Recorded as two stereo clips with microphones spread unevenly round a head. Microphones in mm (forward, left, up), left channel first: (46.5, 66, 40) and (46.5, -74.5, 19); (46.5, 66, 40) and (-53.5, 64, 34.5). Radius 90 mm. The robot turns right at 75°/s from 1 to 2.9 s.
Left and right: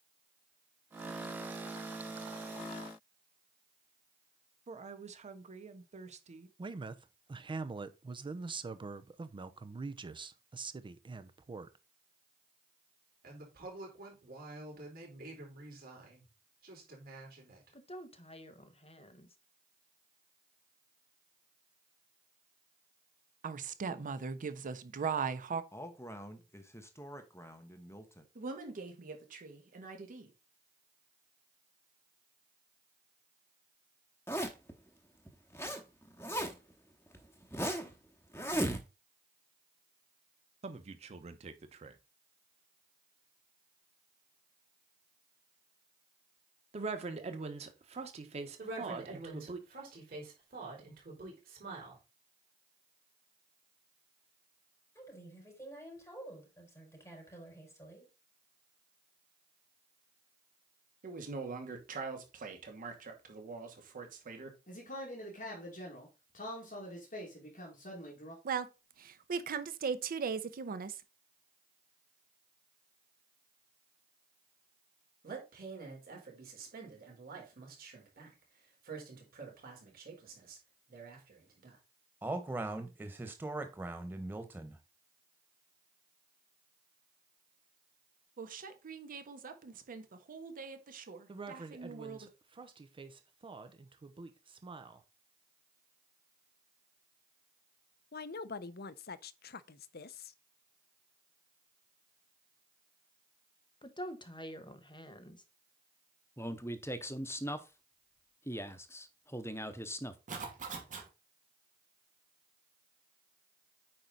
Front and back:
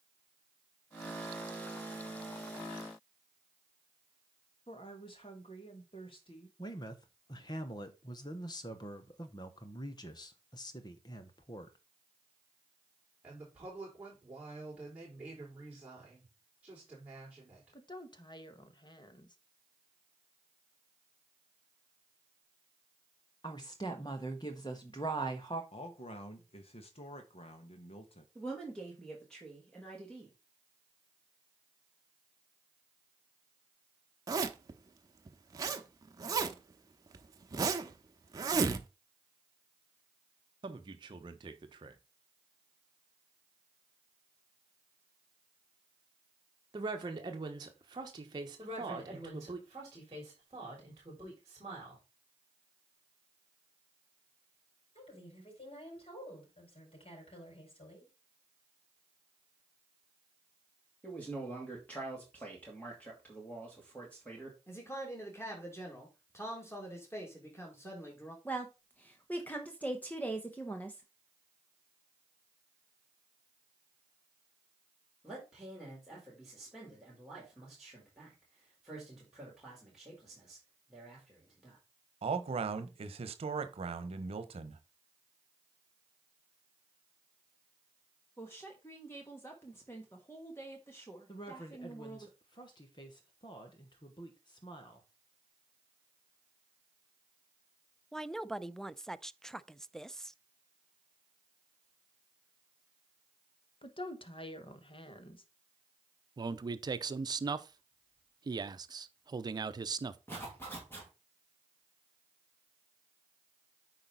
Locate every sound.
4.7 s a woman speaking: 55° right, 1.3 m
6.6 s a man speaking: 45° right, 0.9 m
13.2 s a woman speaking: 100° right, 4.5 m
17.7 s a woman speaking: 45° left, 1.4 m
23.4 s a woman speaking: 65° right, 1.0 m
25.7 s a man speaking: 20° left, 1.0 m
28.4 s a woman speaking: 85° right, 2.5 m
34.3 s a zipper: 145° left, 0.7 m
40.6 s a man speaking: 130° right, 0.9 m
46.7 s a woman speaking: 130° right, 1.3 m
48.6 s a woman speaking: 115° right, 4 m
55.0 s a woman speaking: 20° left, 5 m
61.0 s a man speaking: 80° right, 2.5 m
64.7 s a man speaking: 65° left, 2.5 m
68.5 s a woman speaking: 80° right, 0.9 m
75.2 s a man speaking: 90° right, 4.5 m
82.2 s a man speaking: 165° right, 1.1 m
88.4 s a woman speaking: 75° right, 1.4 m
91.3 s a woman speaking: 45° right, 1.1 m
98.1 s a woman speaking: 85° left, 0.6 m
103.8 s a woman speaking: 30° left, 1.4 m
106.4 s a man speaking: 165° left, 0.7 m
110.3 s a zipper: 75° right, 2.5 m